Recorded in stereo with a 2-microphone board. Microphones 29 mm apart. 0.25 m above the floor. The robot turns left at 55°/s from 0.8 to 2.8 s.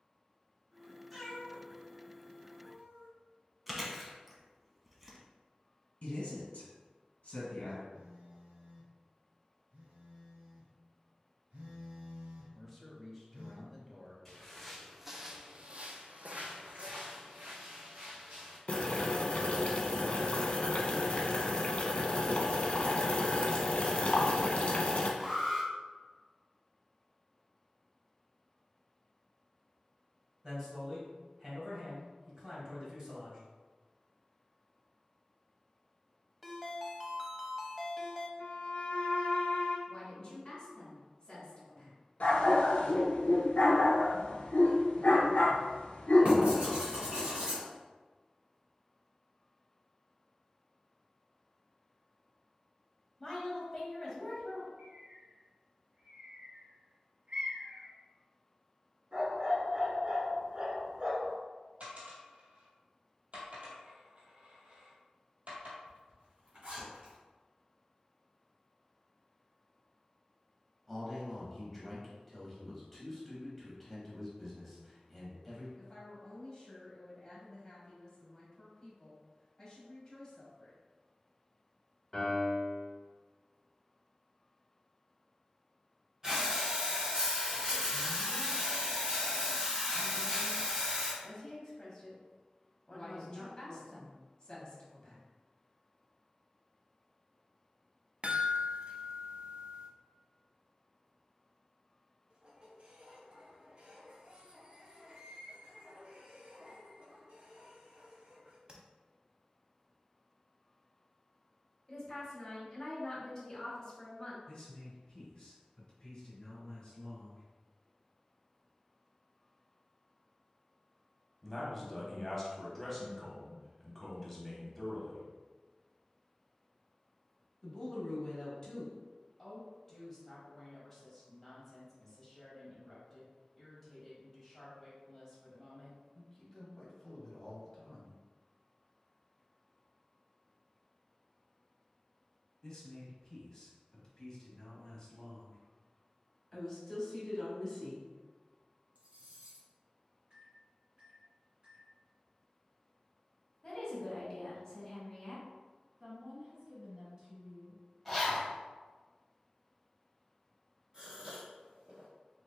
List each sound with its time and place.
1.1 s a cat meowing: 5° left (ahead or behind), 1.0 m; by 3.1 s 50° right (ahead or behind), 1.0 m
3.7 s chewing: 5° right (ahead or behind), 0.7 m
6.0 s a man speaking: 60° left (ahead or behind), 1.8 m
7.9 s a phone buzzing: 75° right (ahead or behind), 1.4 m
12.5 s a man speaking: centre (ahead or behind), 1.0 m
14.2 s footsteps: 10° left (ahead or behind), 1.1 m; by 18.6 s 45° right (ahead or behind), 2 m
18.7 s boiling: 55° left (ahead or behind), 0.6 m
25.2 s an alarm: 10° right (ahead or behind), 1.2 m
30.4 s a man speaking: 25° right (ahead or behind), 1.5 m
36.4 s a ringtone: centre (ahead or behind), 0.5 m
38.4 s a violin: 60° left (ahead or behind), 0.6 m
39.9 s a woman speaking: 30° left (ahead or behind), 1.5 m
42.2 s a dog barking: 70° left (ahead or behind), 0.9 m
46.2 s writing: 55° right (ahead or behind), 1.8 m
53.2 s a woman speaking: 10° left (ahead or behind), 1.2 m
54.8 s a bird: 50° right (ahead or behind), 1.2 m
59.1 s a dog barking: 35° right (ahead or behind), 1.4 m
61.8 s a dropped coin: 55° right (ahead or behind), 1.4 m
65.9 s a zipper: 50° right (ahead or behind), 2.0 m
70.9 s a man speaking: 10° left (ahead or behind), 1.0 m
75.8 s a woman speaking: 15° left (ahead or behind), 1.5 m
82.1 s a piano: 25° left (ahead or behind), 1.6 m
86.2 s breathing: 20° right (ahead or behind), 1.5 m
91.2 s a woman speaking: 25° left (ahead or behind), 1.1 m
92.9 s a woman speaking: 35° left (ahead or behind), 1.2 m
98.2 s a chime: 45° right (ahead or behind), 0.5 m
102.3 s a squeak: 40° right (ahead or behind), 0.7 m
108.7 s tapping: 35° right (ahead or behind), 0.7 m
111.9 s a woman speaking: 15° left (ahead or behind), 1.4 m
114.5 s a man speaking: 25° left (ahead or behind), 1.8 m
121.4 s a man speaking: 5° left (ahead or behind), 1.1 m
127.6 s a woman speaking: 35° left (ahead or behind), 1.3 m
129.4 s a woman speaking: 10° left (ahead or behind), 1.5 m
136.2 s a man speaking: 20° left (ahead or behind), 1.3 m
142.6 s a man speaking: 25° left (ahead or behind), 1.1 m
146.5 s a woman speaking: 15° left (ahead or behind), 1.7 m
148.9 s cutlery clinking: 65° right (ahead or behind), 1.4 m
150.3 s a microwave: 45° right (ahead or behind), 1.6 m
153.6 s a woman speaking: 30° left (ahead or behind), 1.6 m
156.0 s a woman speaking: 30° right (ahead or behind), 1.8 m
158.1 s a zipper: 5° left (ahead or behind), 1.6 m
160.9 s a gasp: 35° right (ahead or behind), 1.8 m